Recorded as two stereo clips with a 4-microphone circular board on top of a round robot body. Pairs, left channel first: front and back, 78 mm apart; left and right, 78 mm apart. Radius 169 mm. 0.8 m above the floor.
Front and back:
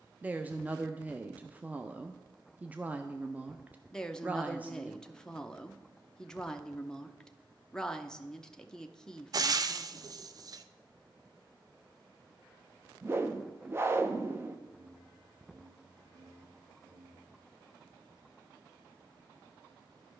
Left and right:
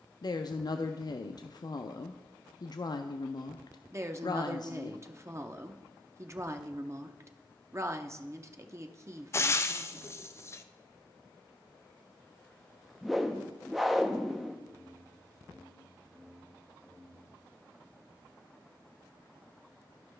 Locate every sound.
0.2 s a woman speaking: 110° left, 0.6 m
3.9 s a woman speaking: 75° right, 0.8 m
9.3 s frying: 145° left, 0.6 m
13.0 s a whoosh: 175° right, 0.9 m
14.7 s a whoosh: straight behind, 2.5 m